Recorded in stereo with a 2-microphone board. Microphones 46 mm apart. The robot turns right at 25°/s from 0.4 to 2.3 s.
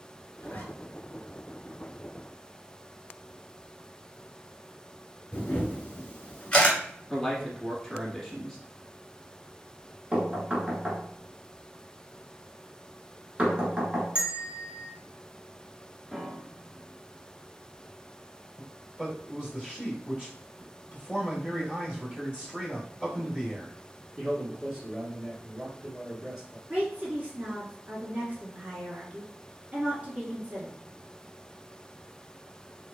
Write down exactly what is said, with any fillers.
Her life had dwarfed her ambitions. But it was the sheep which, before my very eyes, were carried straight up, up into the air. He held them close around the neck and rocked them on her breast. Great city snobs are the next in the hierarchy, and ought to be considered.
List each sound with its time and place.
0.4 s a zipper: 35° left (ahead or behind), 0.8 m
5.3 s a camera shutter: 20° left (ahead or behind), 1.2 m
7.1 s a man speaking: 5° left (ahead or behind), 1.2 m
10.1 s knocking: 25° right (ahead or behind), 0.9 m
14.2 s a bell: 25° right (ahead or behind), 1.4 m
16.1 s a piano: 5° right (ahead or behind), 1.0 m
18.6 s a man speaking: 25° right (ahead or behind), 1.7 m
24.2 s a man speaking: 15° right (ahead or behind), 1.2 m
26.7 s a woman speaking: 30° right (ahead or behind), 1.2 m